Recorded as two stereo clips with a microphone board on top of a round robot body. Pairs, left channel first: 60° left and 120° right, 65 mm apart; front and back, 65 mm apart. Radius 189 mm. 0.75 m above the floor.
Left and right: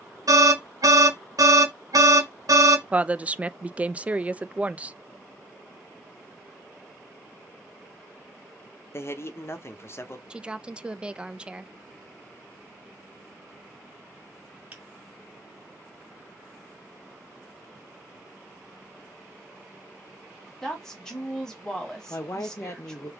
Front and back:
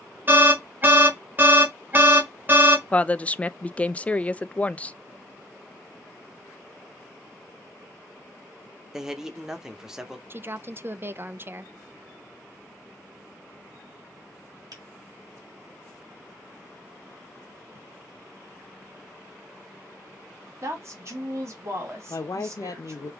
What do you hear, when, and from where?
0.3 s an alarm: 125° right, 1.8 m
2.9 s a woman speaking: 60° right, 0.6 m
8.9 s a man speaking: 100° left, 1.0 m
10.3 s a woman speaking: straight behind, 0.6 m
14.7 s a finger snap: 175° left, 1.9 m
20.6 s a woman speaking: 140° left, 2 m
22.1 s a woman speaking: 25° left, 0.7 m